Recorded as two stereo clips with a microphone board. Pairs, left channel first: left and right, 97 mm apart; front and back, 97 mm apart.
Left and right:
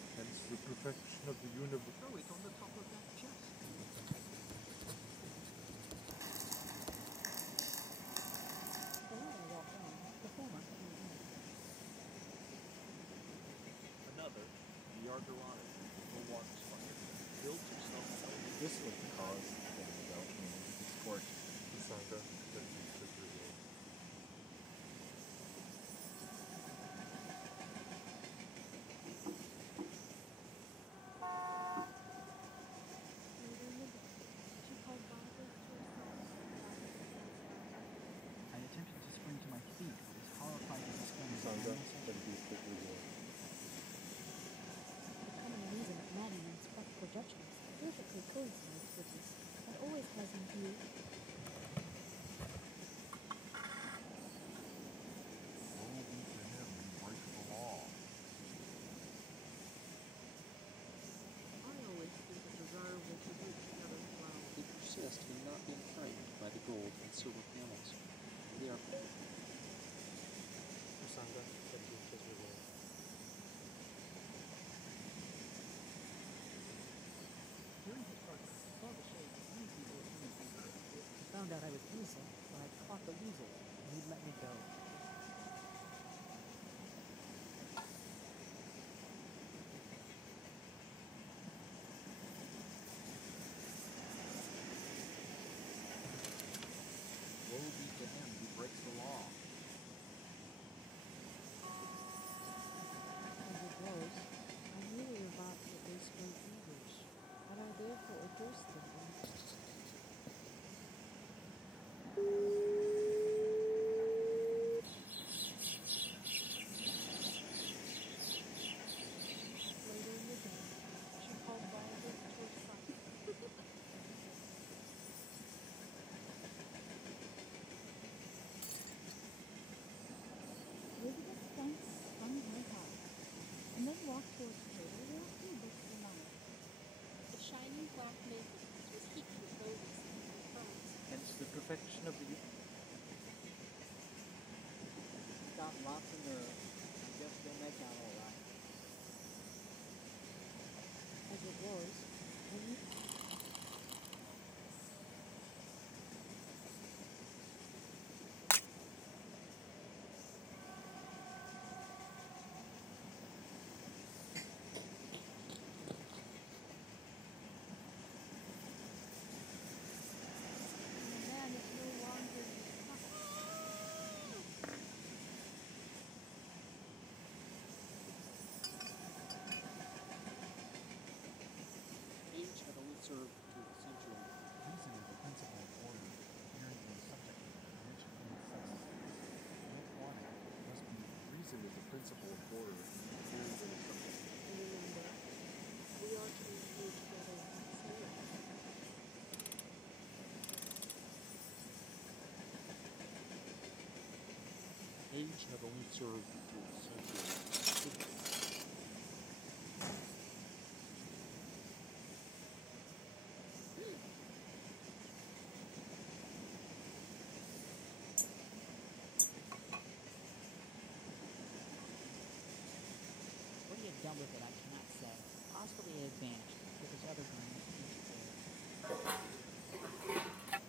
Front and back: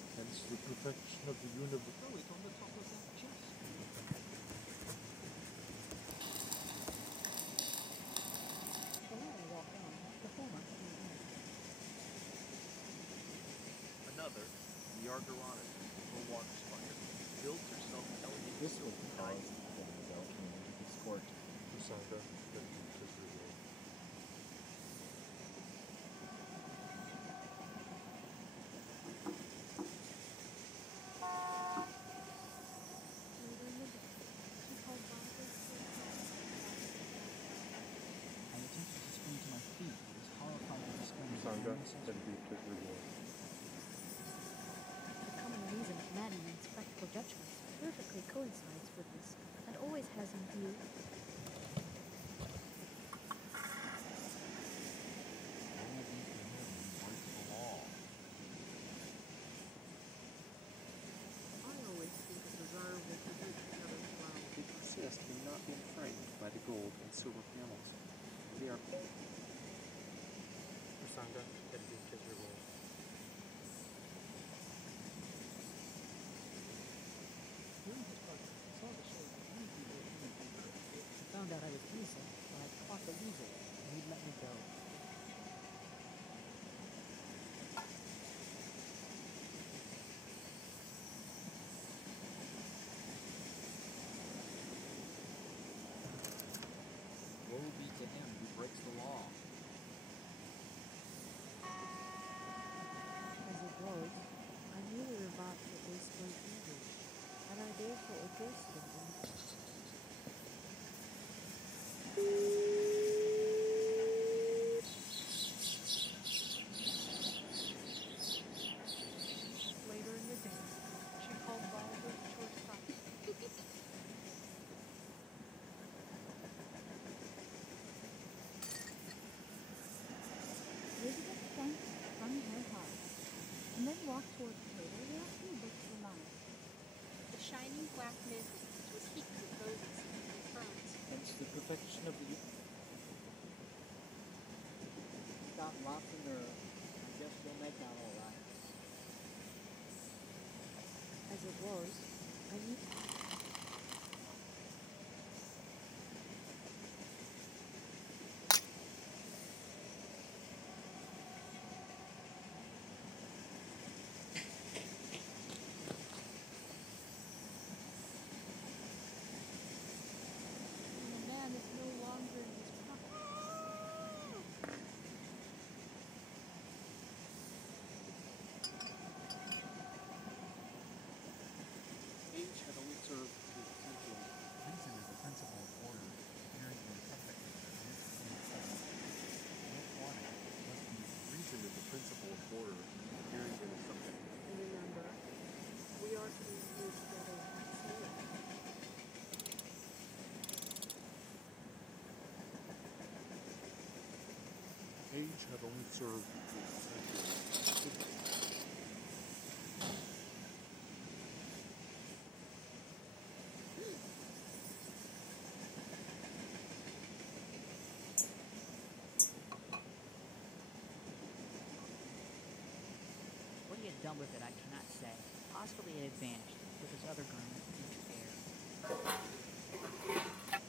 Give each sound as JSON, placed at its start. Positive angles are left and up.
{"t": 0.2, "sound": "a man speaking", "azimuth_deg": 30}
{"t": 2.0, "sound": "a man speaking", "azimuth_deg": 10}
{"t": 3.6, "sound": "writing", "azimuth_deg": -120}
{"t": 6.1, "sound": "dripping", "azimuth_deg": -145}
{"t": 9.1, "sound": "a woman speaking", "azimuth_deg": -45}
{"t": 14.1, "sound": "a man speaking", "azimuth_deg": -75}
{"t": 18.6, "sound": "a man speaking", "azimuth_deg": 0}
{"t": 21.7, "sound": "a man speaking", "azimuth_deg": -150}
{"t": 29.1, "sound": "knocking", "azimuth_deg": -95}
{"t": 31.2, "sound": "a car horn", "azimuth_deg": -135}
{"t": 33.4, "sound": "a woman speaking", "azimuth_deg": -135}
{"t": 38.5, "sound": "a man speaking", "azimuth_deg": 15}
{"t": 41.3, "sound": "a man speaking", "azimuth_deg": -105}
{"t": 45.3, "sound": "a woman speaking", "azimuth_deg": -85}
{"t": 51.0, "sound": "a cupboard door", "azimuth_deg": 160}
{"t": 53.1, "sound": "a clink", "azimuth_deg": -130}
{"t": 55.7, "sound": "a man speaking", "azimuth_deg": -20}
{"t": 61.6, "sound": "a woman speaking", "azimuth_deg": -130}
{"t": 64.6, "sound": "a man speaking", "azimuth_deg": -120}
{"t": 68.9, "sound": "a cowbell", "azimuth_deg": -120}
{"t": 71.0, "sound": "a man speaking", "azimuth_deg": 70}
{"t": 77.8, "sound": "a man speaking", "azimuth_deg": 160}
{"t": 81.2, "sound": "a man speaking", "azimuth_deg": -40}
{"t": 87.8, "sound": "tapping", "azimuth_deg": 50}
{"t": 96.0, "sound": "a drawer", "azimuth_deg": -170}
{"t": 97.5, "sound": "a man speaking", "azimuth_deg": 35}
{"t": 101.6, "sound": "a trumpet", "azimuth_deg": -90}
{"t": 103.5, "sound": "a woman speaking", "azimuth_deg": 115}
{"t": 109.2, "sound": "writing", "azimuth_deg": 95}
{"t": 112.2, "sound": "an alarm", "azimuth_deg": 160}
{"t": 114.8, "sound": "a bird", "azimuth_deg": -160}
{"t": 119.8, "sound": "a woman speaking", "azimuth_deg": -80}
{"t": 122.9, "sound": "a giggle", "azimuth_deg": -20}
{"t": 128.6, "sound": "breaking glass", "azimuth_deg": 85}
{"t": 131.0, "sound": "a woman speaking", "azimuth_deg": 95}
{"t": 137.3, "sound": "a woman speaking", "azimuth_deg": -95}
{"t": 141.1, "sound": "a man speaking", "azimuth_deg": 15}
{"t": 145.4, "sound": "a man speaking", "azimuth_deg": 45}
{"t": 151.3, "sound": "a woman speaking", "azimuth_deg": 90}
{"t": 152.9, "sound": "crushing", "azimuth_deg": -100}
{"t": 158.5, "sound": "breaking glass", "azimuth_deg": 30}
{"t": 164.3, "sound": "running footsteps", "azimuth_deg": -100}
{"t": 171.0, "sound": "a woman speaking", "azimuth_deg": 135}
{"t": 173.1, "sound": "a shout", "azimuth_deg": -115}
{"t": 174.6, "sound": "a dropped coin", "azimuth_deg": -145}
{"t": 178.6, "sound": "a clink", "azimuth_deg": -140}
{"t": 182.3, "sound": "a man speaking", "azimuth_deg": -75}
{"t": 184.6, "sound": "a man speaking", "azimuth_deg": -55}
{"t": 191.2, "sound": "a man speaking", "azimuth_deg": 120}
{"t": 194.5, "sound": "a woman speaking", "azimuth_deg": -110}
{"t": 199.3, "sound": "ticking", "azimuth_deg": 160}
{"t": 205.1, "sound": "a man speaking", "azimuth_deg": -120}
{"t": 207.0, "sound": "dishes clattering", "azimuth_deg": -175}
{"t": 209.8, "sound": "a gunshot", "azimuth_deg": 145}
{"t": 213.8, "sound": "a gasp", "azimuth_deg": -135}
{"t": 218.2, "sound": "hammering", "azimuth_deg": -65}
{"t": 219.5, "sound": "dishes clattering", "azimuth_deg": -140}
{"t": 223.7, "sound": "a man speaking", "azimuth_deg": -85}
{"t": 228.8, "sound": "dishes clattering", "azimuth_deg": -130}